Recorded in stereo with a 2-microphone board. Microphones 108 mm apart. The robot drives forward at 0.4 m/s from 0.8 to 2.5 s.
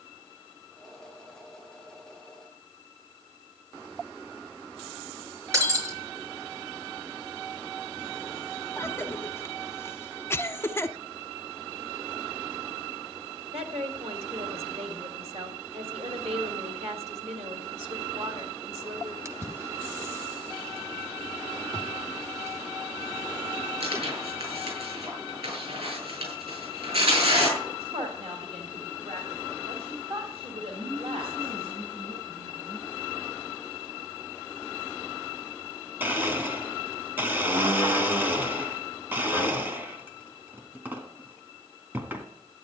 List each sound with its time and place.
5.5 s breaking glass: 30° right (ahead or behind), 5 m
8.8 s a cough: 25° left (ahead or behind), 0.8 m
13.5 s a woman speaking: 65° right (ahead or behind), 3 m
19.2 s a splash: 25° right (ahead or behind), 1.4 m
23.8 s tearing paper: 65° right (ahead or behind), 9 m
27.6 s a woman speaking: 65° right (ahead or behind), 3 m
30.7 s a woman speaking: 55° right (ahead or behind), 5.5 m
36.0 s a blender: 15° right (ahead or behind), 2.5 m